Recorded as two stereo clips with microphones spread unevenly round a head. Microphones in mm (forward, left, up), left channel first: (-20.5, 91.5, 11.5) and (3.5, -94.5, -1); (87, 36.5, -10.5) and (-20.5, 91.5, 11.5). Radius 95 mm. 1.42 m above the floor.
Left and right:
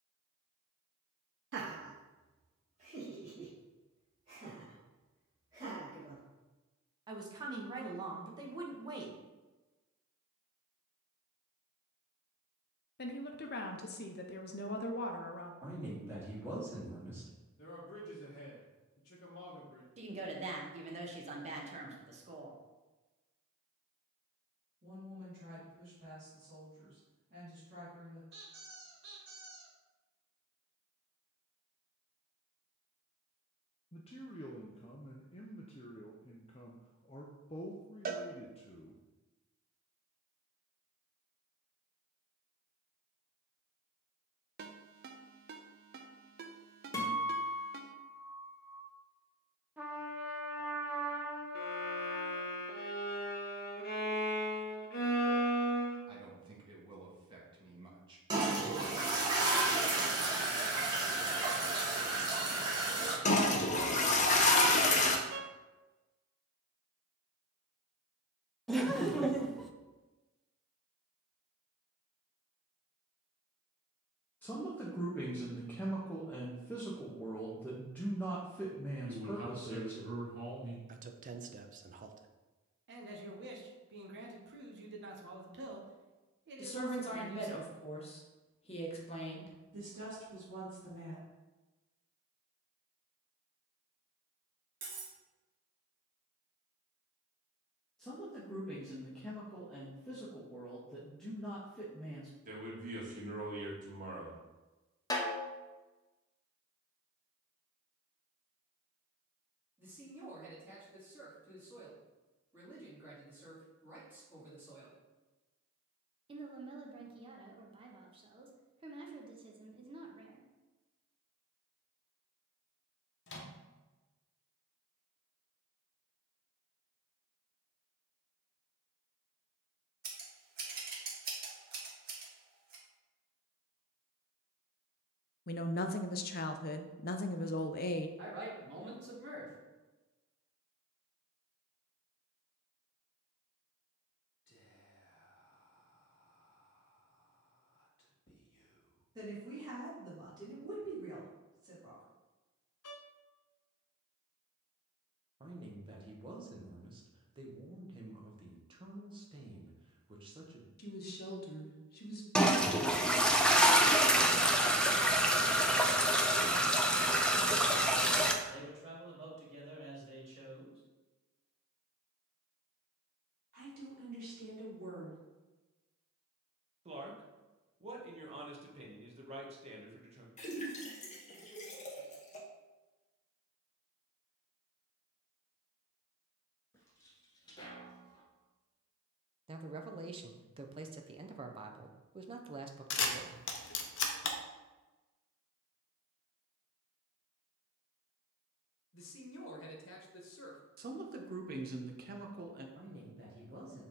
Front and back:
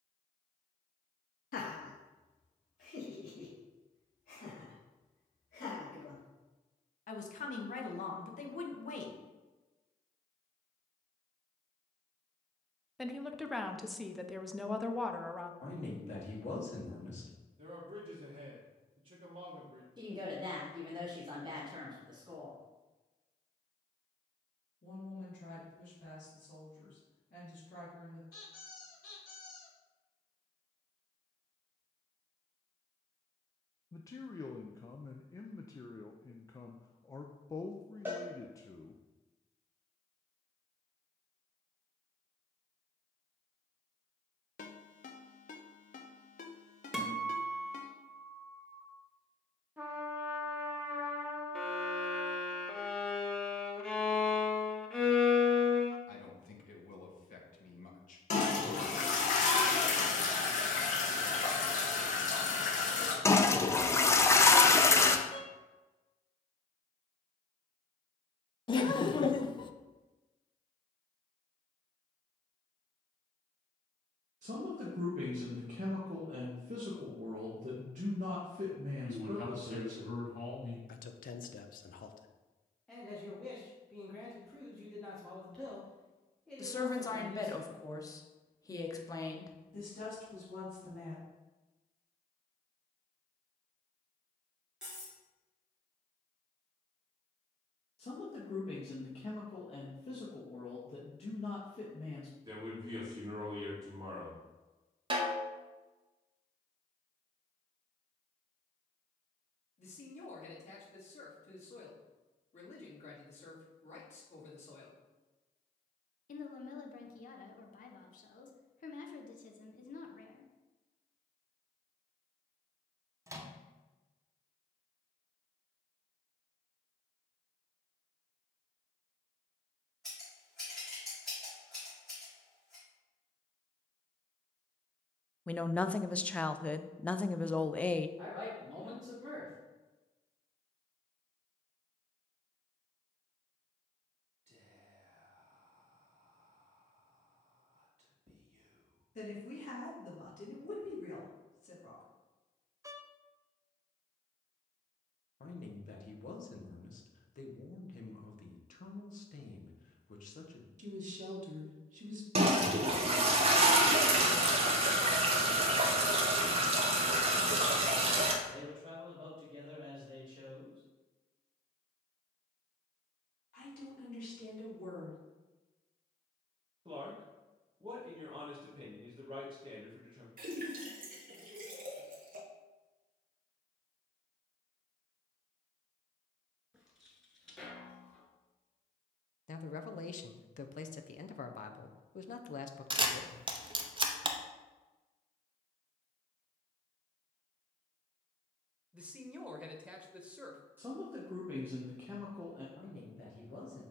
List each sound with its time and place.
1.5 s laughter: 45° right, 0.5 m; by 6.2 s 15° right, 4 m
7.1 s a woman speaking: 10° right, 1.2 m
13.0 s a woman speaking: 60° left, 0.8 m
15.6 s a man speaking: 5° right, 2.5 m
17.6 s a man speaking: 135° left, 1.2 m
20.0 s a woman speaking: 140° right, 1.3 m
24.8 s a woman speaking: 25° right, 3 m
28.3 s a squeak: 40° right, 3 m
33.9 s a man speaking: 35° left, 0.6 m
38.0 s a cowbell: 125° right, 0.6 m
44.6 s a ringtone: 50° right, 0.6 m
46.9 s a guitar: 105° left, 1.1 m
49.8 s a trumpet: 165° right, 0.7 m
51.5 s a violin: 60° left, 0.9 m
56.1 s a man speaking: 15° right, 1.5 m
58.3 s a toilet flushing: 10° right, 1.4 m
63.2 s a toilet flushing: 45° left, 0.7 m
65.3 s a violin: 80° right, 0.6 m
68.7 s laughter: 5° left, 0.6 m
74.4 s a man speaking: straight behind, 1.0 m
79.0 s a man speaking: 50° right, 3 m
80.9 s a man speaking: 30° right, 0.6 m
82.9 s a man speaking: 115° right, 1.0 m
86.6 s a woman speaking: 35° left, 1.1 m
89.7 s a woman speaking: 30° right, 2.5 m
94.8 s cutlery clinking: 125° right, 1.6 m
98.0 s a man speaking: 10° left, 1.3 m
102.5 s a man speaking: 130° right, 2 m
105.1 s a snare drum: 160° left, 0.8 m
109.8 s a man speaking: straight ahead, 2.5 m
116.3 s a woman speaking: 15° right, 1.0 m
123.3 s a microwave: 95° left, 1.0 m
130.0 s scissors: 120° right, 1.4 m
135.5 s a woman speaking: 50° left, 0.5 m
138.2 s a man speaking: 115° right, 2.0 m
144.5 s whispering: 140° left, 1.8 m
149.2 s a woman speaking: 10° right, 2.5 m
152.8 s a violin: 85° left, 0.7 m
155.4 s a man speaking: 15° right, 1.2 m
160.8 s a woman speaking: 140° left, 1.2 m
162.3 s a toilet flushing: straight behind, 0.5 m
168.4 s a man speaking: 140° right, 2.5 m
173.5 s a woman speaking: 35° right, 3 m
176.8 s a man speaking: 140° right, 1.3 m
180.4 s a splash: 155° left, 1.2 m
186.7 s footsteps: 130° left, 1.4 m; by 188.3 s 55° left, 1.7 m
189.5 s a man speaking: 20° right, 0.6 m
192.9 s a camera shutter: 100° left, 0.8 m
198.9 s a man speaking: 70° left, 1.1 m
200.8 s a man speaking: 125° right, 1.0 m
202.8 s a man speaking: 45° right, 1.4 m